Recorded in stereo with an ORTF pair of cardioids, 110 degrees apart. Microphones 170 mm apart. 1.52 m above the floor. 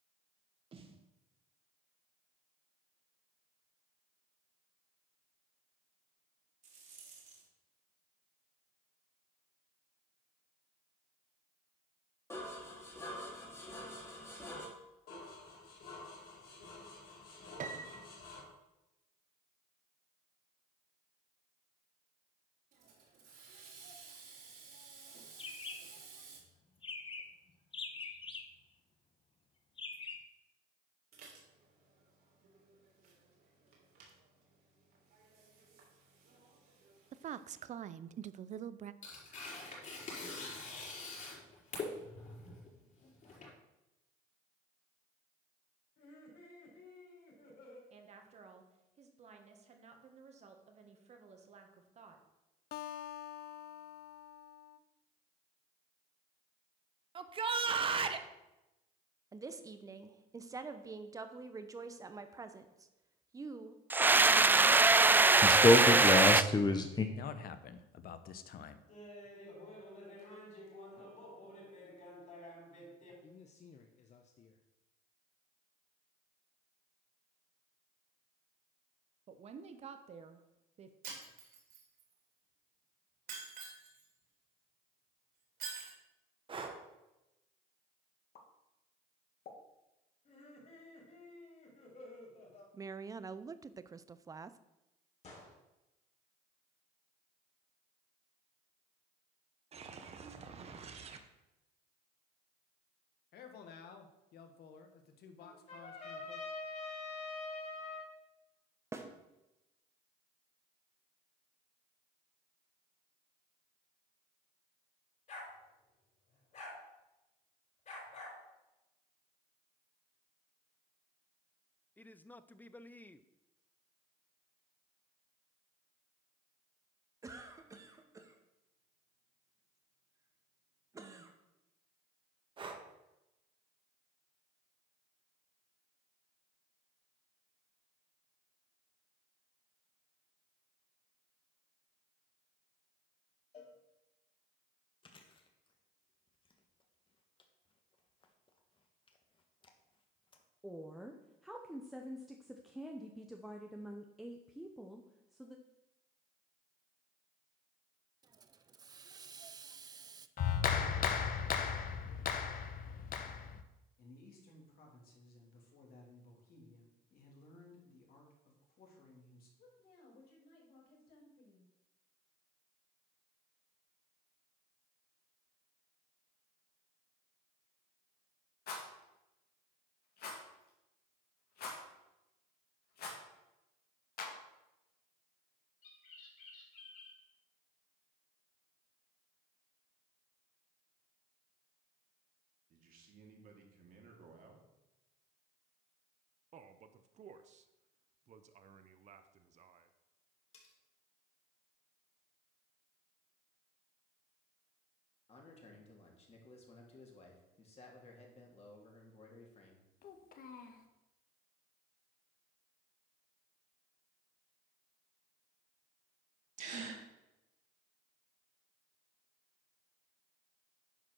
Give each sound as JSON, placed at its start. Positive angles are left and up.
{"t": 0.7, "sound": "a snare drum", "azimuth_deg": -35, "distance_m": 1.4}
{"t": 6.6, "sound": "a rattle", "azimuth_deg": -45, "distance_m": 2.5}
{"t": 12.3, "sound": "dishes clattering", "azimuth_deg": 15, "distance_m": 2.5}
{"t": 15.1, "sound": "dishes clattering", "azimuth_deg": 65, "distance_m": 4.0}
{"t": 17.6, "sound": "a piano", "azimuth_deg": -50, "distance_m": 1.0}
{"t": 22.7, "sound": "a hiss", "azimuth_deg": -60, "distance_m": 3.0}
{"t": 25.4, "sound": "a bird", "azimuth_deg": 30, "distance_m": 1.1}
{"t": 31.1, "sound": "dishes clattering", "azimuth_deg": -65, "distance_m": 3.0}
{"t": 37.1, "sound": "a woman speaking", "azimuth_deg": -45, "distance_m": 0.6}
{"t": 39.0, "sound": "tearing paper", "azimuth_deg": 50, "distance_m": 4.5}
{"t": 46.0, "sound": "laughter", "azimuth_deg": 70, "distance_m": 4.5}
{"t": 47.9, "sound": "a woman speaking", "azimuth_deg": -40, "distance_m": 1.8}
{"t": 52.7, "sound": "a guitar", "azimuth_deg": 65, "distance_m": 0.6}
{"t": 57.1, "sound": "a shout", "azimuth_deg": -30, "distance_m": 1.1}
{"t": 59.3, "sound": "a woman speaking", "azimuth_deg": -20, "distance_m": 1.1}
{"t": 63.9, "sound": "a scream", "azimuth_deg": -10, "distance_m": 0.5}
{"t": 65.4, "sound": "a man speaking", "azimuth_deg": 25, "distance_m": 0.8}
{"t": 67.2, "sound": "a man speaking", "azimuth_deg": 60, "distance_m": 0.9}
{"t": 68.9, "sound": "laughter", "azimuth_deg": 45, "distance_m": 5.0}
{"t": 73.2, "sound": "a man speaking", "azimuth_deg": 45, "distance_m": 0.9}
{"t": 79.3, "sound": "a woman speaking", "azimuth_deg": -40, "distance_m": 0.9}
{"t": 81.0, "sound": "breaking glass", "azimuth_deg": -65, "distance_m": 3.5}
{"t": 86.5, "sound": "breathing", "azimuth_deg": -30, "distance_m": 1.5}
{"t": 88.3, "sound": "a pop", "azimuth_deg": 65, "distance_m": 1.9}
{"t": 90.2, "sound": "laughter", "azimuth_deg": 40, "distance_m": 4.5}
{"t": 92.7, "sound": "a woman speaking", "azimuth_deg": -20, "distance_m": 0.6}
{"t": 95.2, "sound": "a gunshot", "azimuth_deg": 40, "distance_m": 3.0}
{"t": 99.7, "sound": "a whoosh", "azimuth_deg": -40, "distance_m": 1.1}
{"t": 103.3, "sound": "a man speaking", "azimuth_deg": 70, "distance_m": 1.5}
{"t": 105.4, "sound": "a trumpet", "azimuth_deg": 45, "distance_m": 4.0}
{"t": 108.9, "sound": "a snare drum", "azimuth_deg": -15, "distance_m": 1.3}
{"t": 115.3, "sound": "a dog barking", "azimuth_deg": 45, "distance_m": 5.0}
{"t": 122.0, "sound": "a man speaking", "azimuth_deg": 10, "distance_m": 0.6}
{"t": 127.2, "sound": "a cough", "azimuth_deg": -20, "distance_m": 1.4}
{"t": 132.6, "sound": "breathing", "azimuth_deg": -30, "distance_m": 1.3}
{"t": 143.5, "sound": "a cowbell", "azimuth_deg": 35, "distance_m": 3.5}
{"t": 145.0, "sound": "chewing", "azimuth_deg": 30, "distance_m": 1.4}
{"t": 150.6, "sound": "a woman speaking", "azimuth_deg": 0, "distance_m": 0.9}
{"t": 158.2, "sound": "a hiss", "azimuth_deg": -25, "distance_m": 0.6}
{"t": 160.4, "sound": "a clap", "azimuth_deg": 60, "distance_m": 1.0}
{"t": 164.0, "sound": "a man speaking", "azimuth_deg": 60, "distance_m": 3.0}
{"t": 169.6, "sound": "a woman speaking", "azimuth_deg": 65, "distance_m": 4.5}
{"t": 178.7, "sound": "a rattle", "azimuth_deg": 70, "distance_m": 2.5}
{"t": 184.2, "sound": "a clap", "azimuth_deg": 60, "distance_m": 2.0}
{"t": 185.8, "sound": "a bird", "azimuth_deg": 50, "distance_m": 3.5}
{"t": 192.7, "sound": "a man speaking", "azimuth_deg": -60, "distance_m": 2.5}
{"t": 196.5, "sound": "a man speaking", "azimuth_deg": -45, "distance_m": 0.8}
{"t": 200.5, "sound": "cutlery clinking", "azimuth_deg": 40, "distance_m": 3.0}
{"t": 205.3, "sound": "a man speaking", "azimuth_deg": 40, "distance_m": 3.0}
{"t": 210.0, "sound": "a child speaking", "azimuth_deg": 60, "distance_m": 1.5}
{"t": 216.6, "sound": "a gasp", "azimuth_deg": -50, "distance_m": 2.0}